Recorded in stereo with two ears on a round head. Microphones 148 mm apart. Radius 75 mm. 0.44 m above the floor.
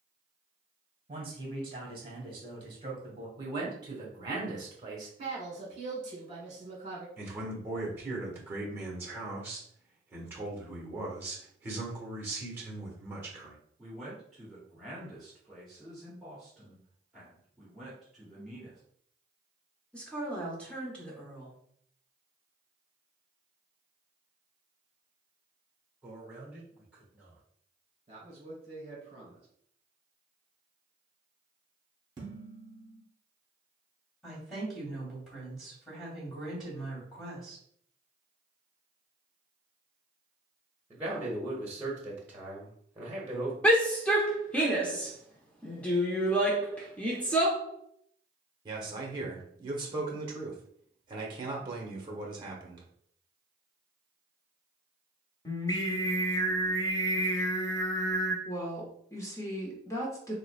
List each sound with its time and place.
1.1 s a man speaking: 30° right (ahead or behind), 1.7 m
3.4 s a man speaking: 25° right (ahead or behind), 1.4 m
5.2 s a woman speaking: 30° right (ahead or behind), 1.4 m
7.2 s a man speaking: 15° right (ahead or behind), 1.2 m
13.8 s a man speaking: centre (ahead or behind), 1.4 m
19.9 s a woman speaking: 10° left (ahead or behind), 1.0 m
26.0 s a man speaking: 10° right (ahead or behind), 1.6 m
28.1 s a man speaking: 40° right (ahead or behind), 2.0 m
32.2 s dishes clattering: 30° right (ahead or behind), 2.0 m
34.2 s a woman speaking: centre (ahead or behind), 2.5 m
40.9 s a man speaking: 15° right (ahead or behind), 0.9 m
43.6 s a shout: 10° left (ahead or behind), 0.7 m
48.6 s a man speaking: 25° right (ahead or behind), 1.0 m
55.5 s singing: 25° left (ahead or behind), 0.9 m
58.5 s a woman speaking: 20° left (ahead or behind), 0.8 m